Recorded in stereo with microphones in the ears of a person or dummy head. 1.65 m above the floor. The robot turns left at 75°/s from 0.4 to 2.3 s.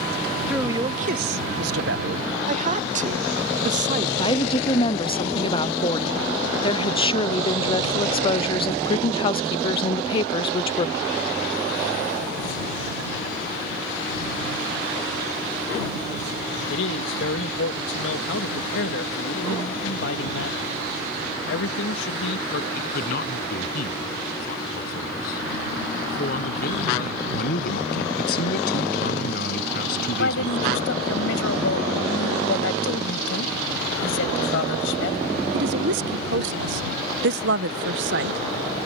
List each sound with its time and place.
0.5 s a man speaking: 5° right; by 4.1 s 140° right
4.2 s a woman speaking: 30° left (ahead or behind)
16.7 s a man speaking: 75° left (ahead or behind)
22.8 s a man speaking: 50° left (ahead or behind)
27.3 s a man speaking: 55° left (ahead or behind)
30.2 s a woman speaking: 75° left (ahead or behind)
35.5 s a woman speaking: 70° right (ahead or behind)